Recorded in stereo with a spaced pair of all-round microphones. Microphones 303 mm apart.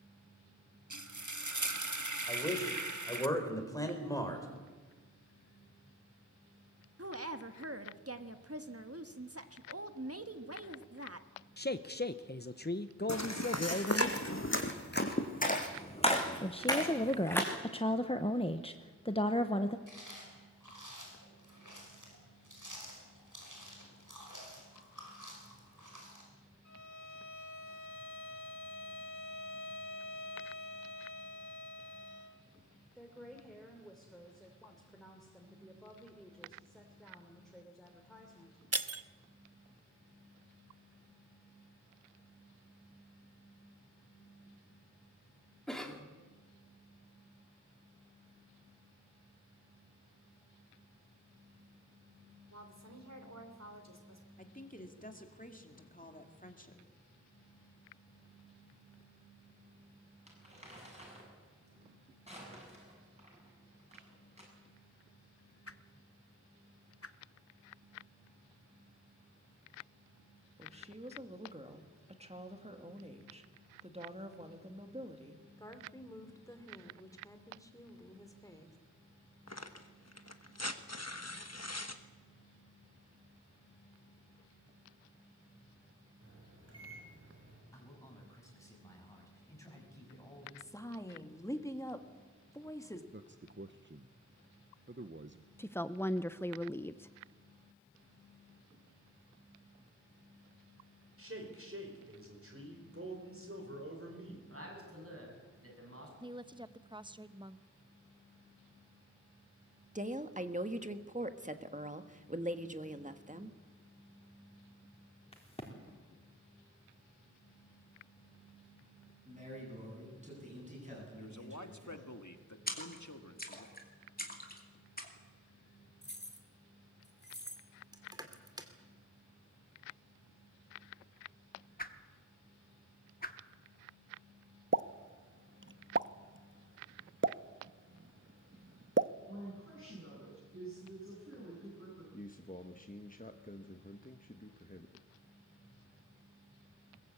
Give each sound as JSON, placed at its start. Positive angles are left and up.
{"t": 0.9, "sound": "frying", "side_deg": -70, "distance_m": 1.2}
{"t": 2.3, "sound": "a man speaking", "side_deg": 10, "distance_m": 4.0}
{"t": 7.0, "sound": "a woman speaking", "side_deg": -50, "distance_m": 1.4}
{"t": 11.6, "sound": "a man speaking", "side_deg": 35, "distance_m": 0.7}
{"t": 13.1, "sound": "footsteps", "side_deg": 65, "distance_m": 2.5}
{"t": 16.4, "sound": "a woman speaking", "side_deg": 20, "distance_m": 0.9}
{"t": 19.9, "sound": "chewing", "side_deg": -80, "distance_m": 6.0}
{"t": 26.6, "sound": "a violin", "side_deg": 65, "distance_m": 2.0}
{"t": 33.0, "sound": "a woman speaking", "side_deg": 0, "distance_m": 3.0}
{"t": 38.7, "sound": "breaking glass", "side_deg": -55, "distance_m": 0.8}
{"t": 45.7, "sound": "a cough", "side_deg": 0, "distance_m": 2.5}
{"t": 52.5, "sound": "a woman speaking", "side_deg": -60, "distance_m": 3.0}
{"t": 54.4, "sound": "a woman speaking", "side_deg": 25, "distance_m": 2.5}
{"t": 60.3, "sound": "crumpling", "side_deg": -20, "distance_m": 7.0}
{"t": 65.7, "sound": "a whoosh", "side_deg": 50, "distance_m": 0.7}
{"t": 70.6, "sound": "a woman speaking", "side_deg": -20, "distance_m": 2.0}
{"t": 75.6, "sound": "a woman speaking", "side_deg": 10, "distance_m": 2.5}
{"t": 79.5, "sound": "tearing paper", "side_deg": 55, "distance_m": 1.3}
{"t": 86.2, "sound": "a microwave", "side_deg": -55, "distance_m": 7.0}
{"t": 87.7, "sound": "a man speaking", "side_deg": 10, "distance_m": 6.5}
{"t": 90.6, "sound": "a woman speaking", "side_deg": 10, "distance_m": 1.8}
{"t": 93.1, "sound": "a man speaking", "side_deg": -40, "distance_m": 0.7}
{"t": 95.6, "sound": "a woman speaking", "side_deg": 10, "distance_m": 0.5}
{"t": 101.2, "sound": "a man speaking", "side_deg": -45, "distance_m": 5.0}
{"t": 104.5, "sound": "a man speaking", "side_deg": -50, "distance_m": 7.5}
{"t": 106.2, "sound": "a woman speaking", "side_deg": -15, "distance_m": 0.8}
{"t": 110.0, "sound": "a woman speaking", "side_deg": -25, "distance_m": 1.4}
{"t": 115.3, "sound": "a crack", "side_deg": 20, "distance_m": 3.5}
{"t": 119.2, "sound": "a man speaking", "side_deg": -25, "distance_m": 9.5}
{"t": 121.2, "sound": "a man speaking", "side_deg": 70, "distance_m": 1.7}
{"t": 122.7, "sound": "a splash", "side_deg": 30, "distance_m": 2.5}
{"t": 126.0, "sound": "keys jangling", "side_deg": 35, "distance_m": 1.9}
{"t": 127.9, "sound": "crushing", "side_deg": -15, "distance_m": 2.0}
{"t": 131.8, "sound": "a whoosh", "side_deg": 30, "distance_m": 1.2}
{"t": 134.7, "sound": "a pop", "side_deg": -40, "distance_m": 0.6}
{"t": 139.2, "sound": "a woman speaking", "side_deg": -45, "distance_m": 8.5}
{"t": 142.1, "sound": "a man speaking", "side_deg": 25, "distance_m": 1.0}